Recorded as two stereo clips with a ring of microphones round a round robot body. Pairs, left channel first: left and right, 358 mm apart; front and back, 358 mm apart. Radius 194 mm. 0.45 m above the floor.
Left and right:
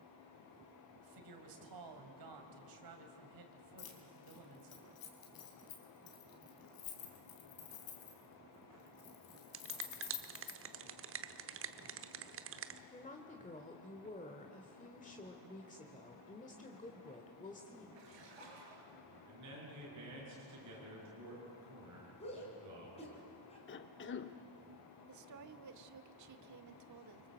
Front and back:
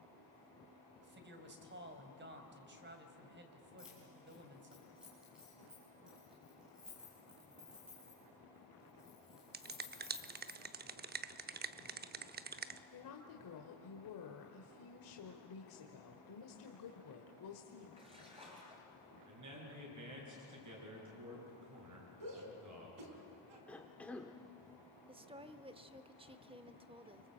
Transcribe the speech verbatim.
The figure was tall and gaunt and shrouded from head to foot in filaments of light. You're not the girl you were a few short weeks ago, and Mister Goodwood will see you. And then they advanced together toward the corner of the dog. The story which Chokichi came and told us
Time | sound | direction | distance
1.0 | a man speaking | 120° right | 3 m
3.8 | keys jangling | 90° left | 3 m
9.5 | a finger snap | 125° right | 0.7 m
12.9 | a woman speaking | 25° left | 1.5 m
18.0 | a splash | 105° right | 5.5 m
19.3 | a man speaking | 140° right | 7 m
22.2 | a shout | 165° left | 4 m
23.7 | a cough | 80° left | 0.8 m
25.1 | a woman speaking | 110° right | 1.1 m